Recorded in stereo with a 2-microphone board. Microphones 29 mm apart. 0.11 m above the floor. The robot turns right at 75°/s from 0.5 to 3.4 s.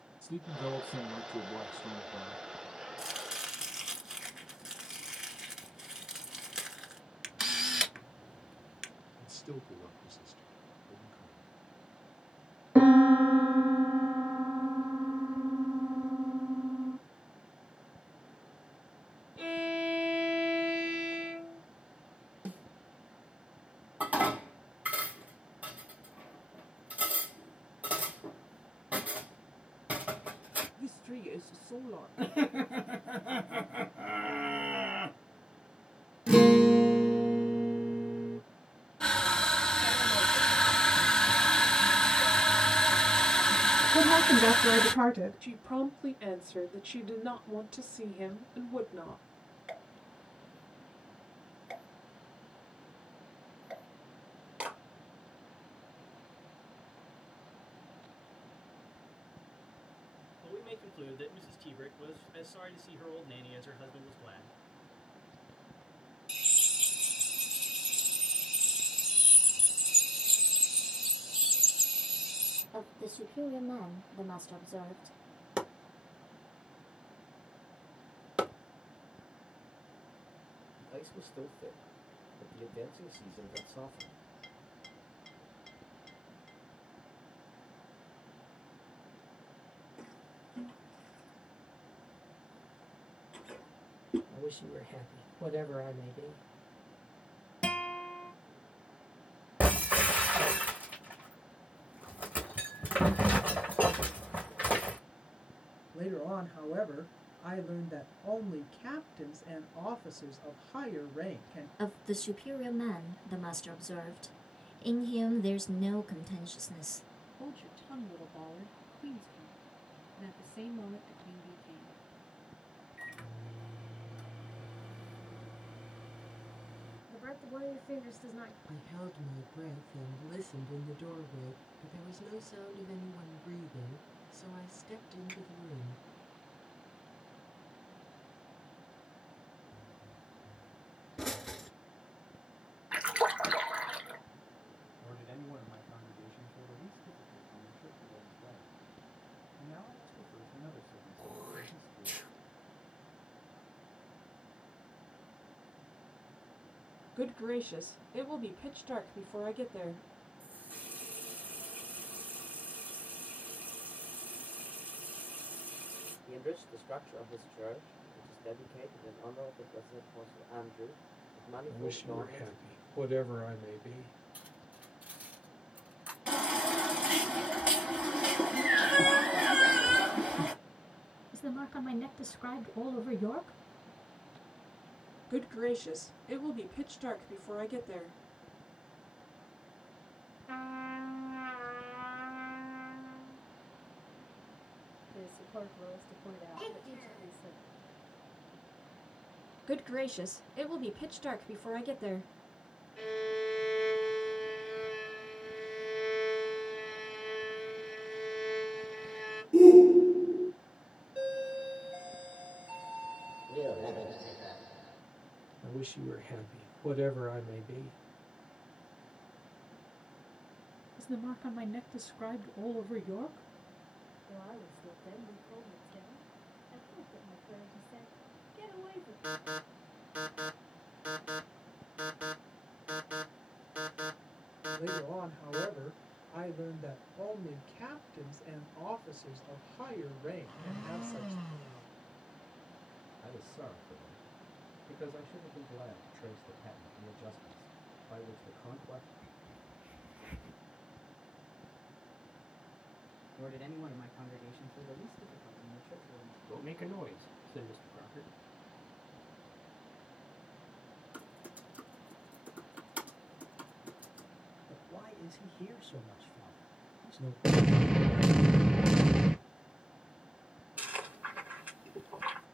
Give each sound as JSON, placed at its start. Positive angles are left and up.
{"t": 0.2, "sound": "a man speaking", "azimuth_deg": 35, "distance_m": 3.5}
{"t": 3.0, "sound": "chopping", "side_deg": -10, "distance_m": 1.0}
{"t": 7.2, "sound": "a camera shutter", "side_deg": -15, "distance_m": 1.2}
{"t": 9.2, "sound": "a man speaking", "side_deg": -20, "distance_m": 1.8}
{"t": 12.8, "sound": "a piano", "side_deg": -70, "distance_m": 1.0}
{"t": 19.4, "sound": "a violin", "side_deg": -50, "distance_m": 2.0}
{"t": 22.4, "sound": "a snare drum", "side_deg": -65, "distance_m": 1.2}
{"t": 24.0, "sound": "dishes clattering", "side_deg": -55, "distance_m": 3.0}
{"t": 30.8, "sound": "a woman speaking", "side_deg": -45, "distance_m": 1.9}
{"t": 32.2, "sound": "laughter", "side_deg": -55, "distance_m": 2.5}
{"t": 36.3, "sound": "a guitar", "side_deg": -35, "distance_m": 0.9}
{"t": 39.0, "sound": "crushing", "side_deg": 30, "distance_m": 0.6}
{"t": 43.9, "sound": "a woman speaking", "side_deg": -40, "distance_m": 2.0}
{"t": 45.4, "sound": "a woman speaking", "side_deg": -35, "distance_m": 1.9}
{"t": 49.7, "sound": "a pop", "side_deg": -25, "distance_m": 1.9}
{"t": 54.6, "sound": "a clap", "side_deg": -55, "distance_m": 2.0}
{"t": 60.4, "sound": "a man speaking", "side_deg": 10, "distance_m": 1.1}
{"t": 66.3, "sound": "a drill", "side_deg": -20, "distance_m": 1.2}
{"t": 72.7, "sound": "a woman speaking", "side_deg": -55, "distance_m": 3.0}
{"t": 75.6, "sound": "chopping", "side_deg": -35, "distance_m": 1.4}
{"t": 80.8, "sound": "a man speaking", "side_deg": -60, "distance_m": 2.0}
{"t": 83.1, "sound": "a clink", "side_deg": 5, "distance_m": 1.4}
{"t": 90.0, "sound": "a toilet flushing", "side_deg": -25, "distance_m": 0.8}
{"t": 94.3, "sound": "a man speaking", "side_deg": -65, "distance_m": 3.5}
{"t": 97.6, "sound": "a guitar", "side_deg": 35, "distance_m": 0.7}
{"t": 99.6, "sound": "breaking glass", "side_deg": -75, "distance_m": 2.0}
{"t": 105.9, "sound": "a woman speaking", "side_deg": -15, "distance_m": 1.2}
{"t": 111.8, "sound": "a woman speaking", "side_deg": 15, "distance_m": 1.4}
{"t": 117.4, "sound": "a woman speaking", "side_deg": -45, "distance_m": 2.5}
{"t": 123.0, "sound": "a microwave", "side_deg": -30, "distance_m": 1.7}
{"t": 127.1, "sound": "a woman speaking", "side_deg": 15, "distance_m": 1.2}
{"t": 128.7, "sound": "a woman speaking", "side_deg": 10, "distance_m": 1.1}
{"t": 135.3, "sound": "a finger snap", "side_deg": -55, "distance_m": 3.0}
{"t": 139.7, "sound": "a pop", "side_deg": 10, "distance_m": 0.5}
{"t": 142.9, "sound": "a splash", "side_deg": -40, "distance_m": 0.9}
{"t": 145.0, "sound": "a man speaking", "side_deg": -55, "distance_m": 3.0}
{"t": 151.2, "sound": "throat clearing", "side_deg": -60, "distance_m": 1.7}
{"t": 157.2, "sound": "a woman speaking", "side_deg": -65, "distance_m": 3.0}
{"t": 160.4, "sound": "a running tap", "side_deg": -75, "distance_m": 3.5}
{"t": 166.3, "sound": "a man speaking", "side_deg": -55, "distance_m": 3.0}
{"t": 171.7, "sound": "a man speaking", "side_deg": -50, "distance_m": 1.8}
{"t": 174.3, "sound": "cutlery clinking", "side_deg": -60, "distance_m": 1.8}
{"t": 176.3, "sound": "a baby crying", "side_deg": -45, "distance_m": 2.0}
{"t": 181.3, "sound": "a woman speaking", "side_deg": 30, "distance_m": 1.3}
{"t": 185.3, "sound": "a woman speaking", "side_deg": 0, "distance_m": 1.7}
{"t": 190.5, "sound": "a trumpet", "side_deg": -60, "distance_m": 1.5}
{"t": 195.1, "sound": "a woman speaking", "side_deg": -70, "distance_m": 3.0}
{"t": 196.6, "sound": "a child speaking", "side_deg": 20, "distance_m": 1.2}
{"t": 199.7, "sound": "a woman speaking", "side_deg": -30, "distance_m": 1.2}
{"t": 203.0, "sound": "a violin", "side_deg": 0, "distance_m": 1.9}
{"t": 209.5, "sound": "a shout", "side_deg": -30, "distance_m": 1.8}
{"t": 211.2, "sound": "a doorbell", "side_deg": -45, "distance_m": 2.5}
{"t": 215.6, "sound": "a man speaking", "side_deg": -55, "distance_m": 2.0}
{"t": 221.0, "sound": "a woman speaking", "side_deg": -20, "distance_m": 1.4}
{"t": 224.3, "sound": "a woman speaking", "side_deg": -55, "distance_m": 2.0}
{"t": 229.2, "sound": "an alarm", "side_deg": -65, "distance_m": 1.9}
{"t": 234.8, "sound": "a woman speaking", "side_deg": -45, "distance_m": 2.0}
{"t": 240.4, "sound": "a blender", "side_deg": 15, "distance_m": 1.4}
{"t": 243.2, "sound": "a man speaking", "side_deg": -35, "distance_m": 1.4}
{"t": 249.2, "sound": "a crack", "side_deg": -60, "distance_m": 1.0}
{"t": 253.4, "sound": "a man speaking", "side_deg": -55, "distance_m": 1.9}
{"t": 256.5, "sound": "a man speaking", "side_deg": -55, "distance_m": 2.5}
{"t": 261.1, "sound": "typing on a keyboard", "side_deg": -60, "distance_m": 2.5}
{"t": 264.7, "sound": "a man speaking", "side_deg": -20, "distance_m": 1.9}
{"t": 267.4, "sound": "an explosion", "side_deg": -30, "distance_m": 0.6}
{"t": 270.8, "sound": "chewing", "side_deg": -70, "distance_m": 3.5}